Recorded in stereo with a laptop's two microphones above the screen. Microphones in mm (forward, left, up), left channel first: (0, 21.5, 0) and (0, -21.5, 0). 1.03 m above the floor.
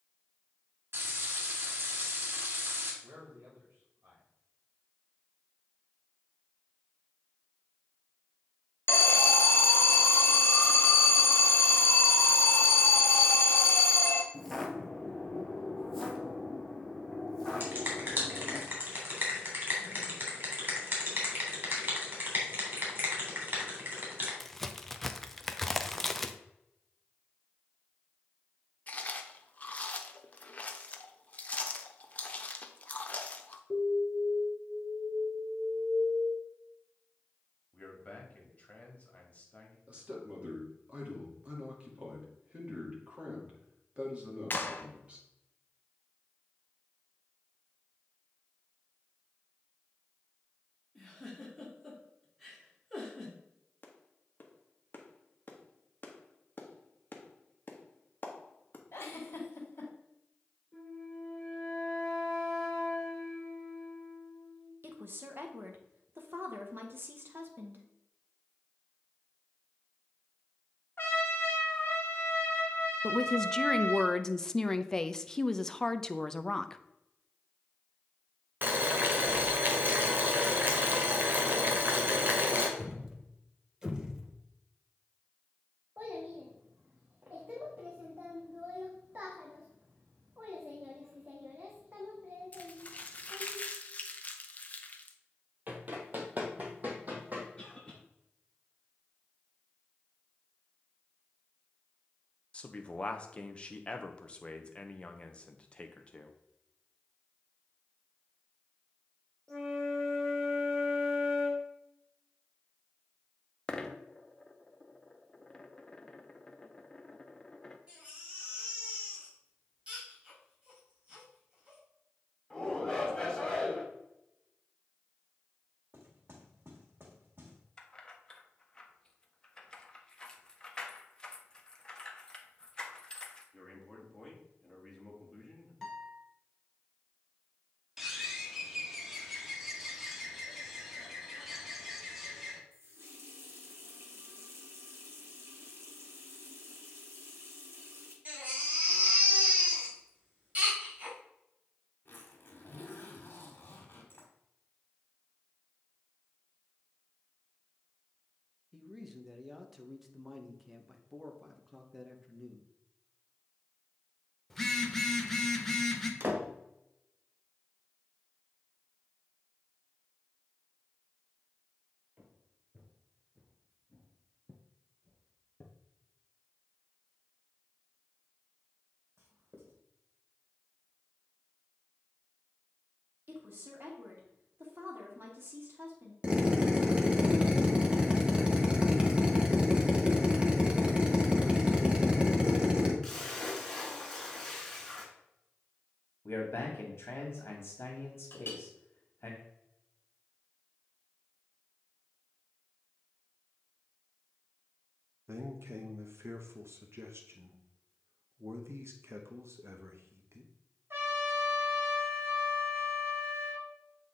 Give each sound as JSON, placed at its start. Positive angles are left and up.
{"t": 0.9, "sound": "frying", "side_deg": -60, "distance_m": 2.0}
{"t": 3.0, "sound": "a man speaking", "side_deg": -65, "distance_m": 2.5}
{"t": 8.9, "sound": "an alarm", "side_deg": 55, "distance_m": 0.8}
{"t": 14.3, "sound": "footsteps", "side_deg": 5, "distance_m": 1.2}
{"t": 17.6, "sound": "a finger snap", "side_deg": -50, "distance_m": 3.0}
{"t": 24.4, "sound": "a crack", "side_deg": 5, "distance_m": 0.6}
{"t": 28.9, "sound": "chewing", "side_deg": 35, "distance_m": 0.7}
{"t": 33.7, "sound": "an alarm", "side_deg": 20, "distance_m": 3.0}
{"t": 37.7, "sound": "a man speaking", "side_deg": 30, "distance_m": 2.0}
{"t": 39.9, "sound": "a man speaking", "side_deg": -30, "distance_m": 2.5}
{"t": 44.5, "sound": "a clap", "side_deg": 50, "distance_m": 0.7}
{"t": 51.0, "sound": "a giggle", "side_deg": 0, "distance_m": 3.0}
{"t": 53.8, "sound": "a clap", "side_deg": 45, "distance_m": 1.3}
{"t": 58.9, "sound": "a giggle", "side_deg": 75, "distance_m": 1.7}
{"t": 60.7, "sound": "a flute", "side_deg": 5, "distance_m": 3.0}
{"t": 64.8, "sound": "a woman speaking", "side_deg": -50, "distance_m": 0.9}
{"t": 71.0, "sound": "a trumpet", "side_deg": 55, "distance_m": 1.1}
{"t": 73.0, "sound": "a woman speaking", "side_deg": 10, "distance_m": 0.5}
{"t": 78.6, "sound": "boiling", "side_deg": -50, "distance_m": 1.1}
{"t": 82.8, "sound": "a thud", "side_deg": -15, "distance_m": 0.8}
{"t": 86.0, "sound": "a child speaking", "side_deg": -40, "distance_m": 1.3}
{"t": 92.5, "sound": "crumpling", "side_deg": 35, "distance_m": 0.7}
{"t": 95.7, "sound": "running footsteps", "side_deg": -45, "distance_m": 1.7}
{"t": 97.6, "sound": "a cough", "side_deg": 5, "distance_m": 3.0}
{"t": 102.5, "sound": "a man speaking", "side_deg": 25, "distance_m": 0.8}
{"t": 109.5, "sound": "a flute", "side_deg": 10, "distance_m": 1.9}
{"t": 113.7, "sound": "a dropped coin", "side_deg": 20, "distance_m": 0.5}
{"t": 117.9, "sound": "a baby crying", "side_deg": -25, "distance_m": 3.5}
{"t": 122.5, "sound": "a shout", "side_deg": 15, "distance_m": 3.5}
{"t": 125.9, "sound": "knocking", "side_deg": -55, "distance_m": 1.9}
{"t": 127.8, "sound": "keys jangling", "side_deg": 15, "distance_m": 1.0}
{"t": 133.5, "sound": "a man speaking", "side_deg": 0, "distance_m": 2.5}
{"t": 135.8, "sound": "a guitar", "side_deg": 0, "distance_m": 2.5}
{"t": 138.0, "sound": "a bird", "side_deg": -5, "distance_m": 0.9}
{"t": 142.7, "sound": "a running tap", "side_deg": -65, "distance_m": 1.2}
{"t": 148.2, "sound": "a baby crying", "side_deg": -35, "distance_m": 4.0}
{"t": 152.1, "sound": "a zipper", "side_deg": 55, "distance_m": 1.7}
{"t": 158.7, "sound": "a man speaking", "side_deg": -5, "distance_m": 1.1}
{"t": 164.5, "sound": "a phone buzzing", "side_deg": 10, "distance_m": 0.8}
{"t": 166.2, "sound": "a door slam", "side_deg": -55, "distance_m": 1.0}
{"t": 172.2, "sound": "footsteps", "side_deg": -45, "distance_m": 1.3}
{"t": 179.2, "sound": "writing", "side_deg": -70, "distance_m": 1.6}
{"t": 183.3, "sound": "a woman speaking", "side_deg": -55, "distance_m": 1.7}
{"t": 186.2, "sound": "a drill", "side_deg": -25, "distance_m": 1.0}
{"t": 193.0, "sound": "a splash", "side_deg": 5, "distance_m": 2.5}
{"t": 196.2, "sound": "a man speaking", "side_deg": 60, "distance_m": 1.6}
{"t": 198.3, "sound": "a clink", "side_deg": 55, "distance_m": 1.6}
{"t": 205.3, "sound": "a man speaking", "side_deg": -75, "distance_m": 0.6}
{"t": 210.9, "sound": "a trumpet", "side_deg": -60, "distance_m": 1.8}